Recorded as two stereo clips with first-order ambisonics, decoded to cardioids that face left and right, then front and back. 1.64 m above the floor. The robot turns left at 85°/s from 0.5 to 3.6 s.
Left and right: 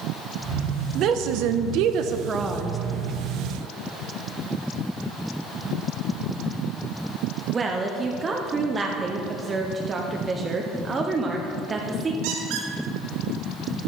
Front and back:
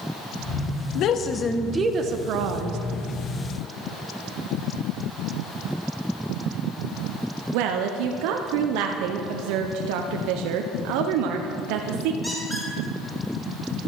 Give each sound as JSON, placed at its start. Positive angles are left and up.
{"t": 0.9, "sound": "a woman speaking", "azimuth_deg": -40, "distance_m": 0.9}
{"t": 7.5, "sound": "a woman speaking", "azimuth_deg": -165, "distance_m": 0.8}
{"t": 12.2, "sound": "a squeak", "azimuth_deg": -85, "distance_m": 4.5}